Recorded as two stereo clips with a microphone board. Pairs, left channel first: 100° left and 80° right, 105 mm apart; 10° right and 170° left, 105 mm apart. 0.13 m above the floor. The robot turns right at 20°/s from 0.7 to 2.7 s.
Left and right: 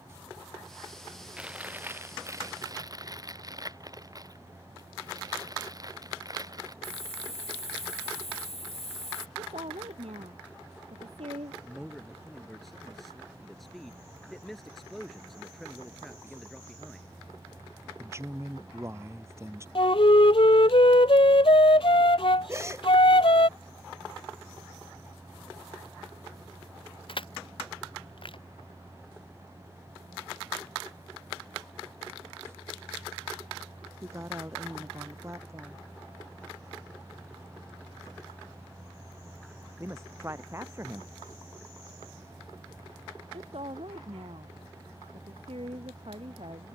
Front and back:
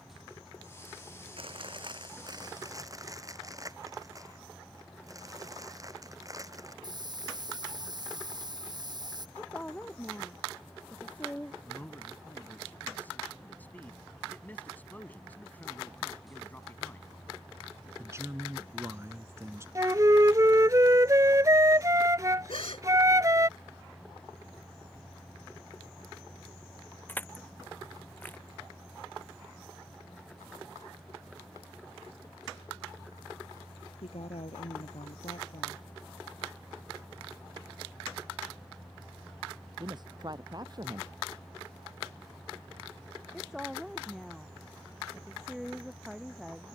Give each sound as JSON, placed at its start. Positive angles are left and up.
{"t": 1.4, "sound": "chewing", "azimuth_deg": -160}
{"t": 6.8, "sound": "a hiss", "azimuth_deg": 125}
{"t": 9.4, "sound": "a woman speaking", "azimuth_deg": -90}
{"t": 11.6, "sound": "a man speaking", "azimuth_deg": 15}
{"t": 18.0, "sound": "a man speaking", "azimuth_deg": -135}
{"t": 19.8, "sound": "a flute", "azimuth_deg": 115}
{"t": 22.5, "sound": "a gasp", "azimuth_deg": -20}
{"t": 27.1, "sound": "crushing", "azimuth_deg": 60}
{"t": 34.0, "sound": "a woman speaking", "azimuth_deg": -20}
{"t": 39.8, "sound": "a man speaking", "azimuth_deg": -145}
{"t": 43.3, "sound": "a woman speaking", "azimuth_deg": -105}